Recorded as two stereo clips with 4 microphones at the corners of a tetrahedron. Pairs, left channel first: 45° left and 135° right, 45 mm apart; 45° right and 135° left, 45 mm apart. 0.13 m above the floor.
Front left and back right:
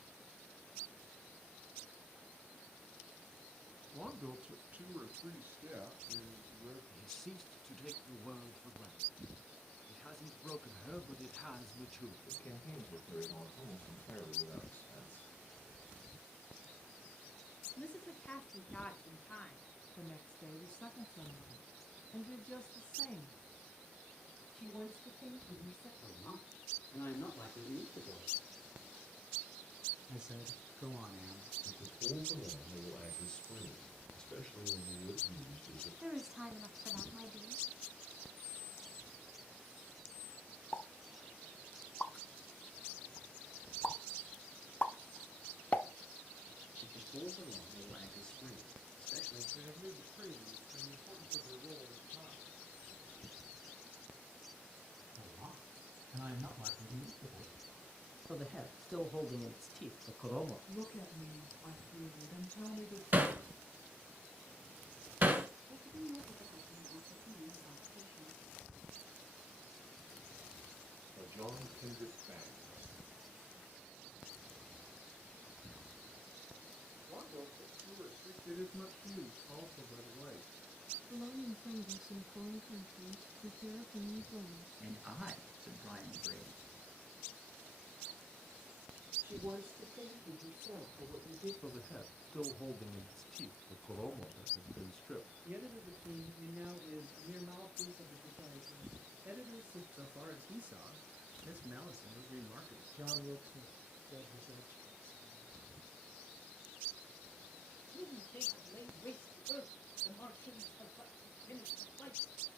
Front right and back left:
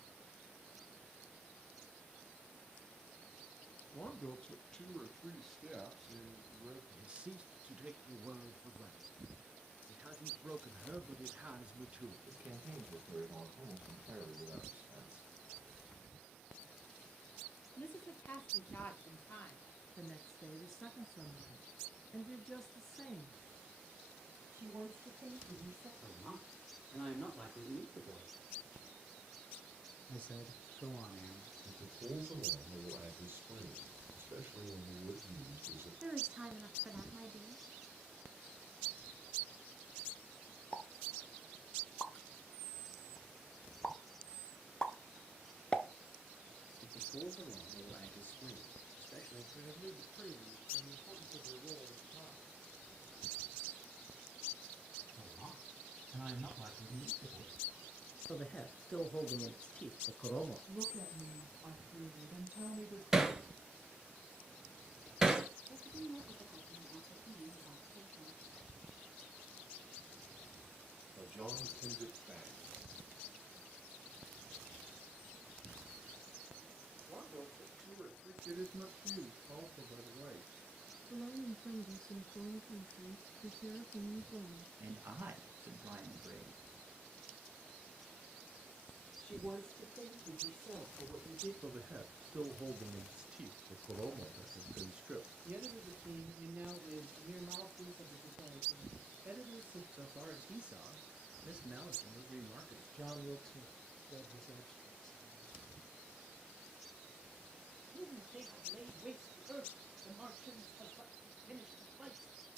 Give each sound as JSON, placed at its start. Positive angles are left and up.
{"t": 3.9, "sound": "a man speaking", "azimuth_deg": -50, "distance_m": 1.2}
{"t": 6.9, "sound": "a man speaking", "azimuth_deg": 120, "distance_m": 1.2}
{"t": 12.3, "sound": "a man speaking", "azimuth_deg": 85, "distance_m": 3.5}
{"t": 17.8, "sound": "a woman speaking", "azimuth_deg": -15, "distance_m": 2.0}
{"t": 20.0, "sound": "a woman speaking", "azimuth_deg": 20, "distance_m": 1.1}
{"t": 24.5, "sound": "a woman speaking", "azimuth_deg": 125, "distance_m": 3.0}
{"t": 26.0, "sound": "a man speaking", "azimuth_deg": 35, "distance_m": 4.0}
{"t": 30.1, "sound": "a man speaking", "azimuth_deg": -75, "distance_m": 1.5}
{"t": 31.6, "sound": "a man speaking", "azimuth_deg": 115, "distance_m": 3.0}
{"t": 36.0, "sound": "a woman speaking", "azimuth_deg": 165, "distance_m": 1.3}
{"t": 40.7, "sound": "a pop", "azimuth_deg": 10, "distance_m": 0.9}
{"t": 46.8, "sound": "a man speaking", "azimuth_deg": -15, "distance_m": 2.0}
{"t": 49.5, "sound": "a man speaking", "azimuth_deg": -100, "distance_m": 1.9}
{"t": 55.2, "sound": "a man speaking", "azimuth_deg": -150, "distance_m": 6.0}
{"t": 58.3, "sound": "a man speaking", "azimuth_deg": -45, "distance_m": 1.1}
{"t": 60.7, "sound": "a woman speaking", "azimuth_deg": 85, "distance_m": 3.5}
{"t": 63.1, "sound": "hammering", "azimuth_deg": -150, "distance_m": 1.6}
{"t": 65.7, "sound": "a woman speaking", "azimuth_deg": -130, "distance_m": 3.0}
{"t": 71.2, "sound": "a man speaking", "azimuth_deg": -150, "distance_m": 4.0}
{"t": 77.0, "sound": "a man speaking", "azimuth_deg": -150, "distance_m": 5.5}
{"t": 78.5, "sound": "a woman speaking", "azimuth_deg": 120, "distance_m": 1.8}
{"t": 81.1, "sound": "a woman speaking", "azimuth_deg": -80, "distance_m": 1.0}
{"t": 84.8, "sound": "a man speaking", "azimuth_deg": 150, "distance_m": 2.0}
{"t": 89.2, "sound": "a woman speaking", "azimuth_deg": -110, "distance_m": 5.0}
{"t": 91.6, "sound": "a man speaking", "azimuth_deg": 110, "distance_m": 1.3}
{"t": 95.4, "sound": "a man speaking", "azimuth_deg": 175, "distance_m": 3.0}
{"t": 99.9, "sound": "a man speaking", "azimuth_deg": -170, "distance_m": 1.9}
{"t": 102.9, "sound": "a man speaking", "azimuth_deg": -120, "distance_m": 2.5}
{"t": 107.9, "sound": "a man speaking", "azimuth_deg": 60, "distance_m": 3.0}